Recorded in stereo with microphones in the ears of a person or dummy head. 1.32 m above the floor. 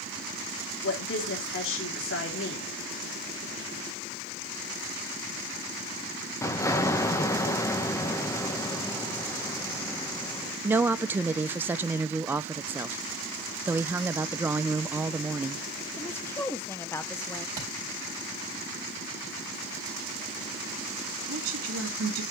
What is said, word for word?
What business has she beside me? No opportunity for such an interview offered itself, though he hung about the drawing room all the morning. The most curious thing about this wench. What did you happen to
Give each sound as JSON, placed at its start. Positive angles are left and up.
{"t": 0.8, "sound": "a woman speaking", "side_deg": 70, "distance_m": 4.0}
{"t": 6.4, "sound": "an explosion", "side_deg": 20, "distance_m": 1.1}
{"t": 10.6, "sound": "a woman speaking", "side_deg": -15, "distance_m": 0.5}
{"t": 16.0, "sound": "a woman speaking", "side_deg": 20, "distance_m": 0.9}
{"t": 17.6, "sound": "a thud", "side_deg": -35, "distance_m": 3.5}
{"t": 21.3, "sound": "a woman speaking", "side_deg": -90, "distance_m": 2.5}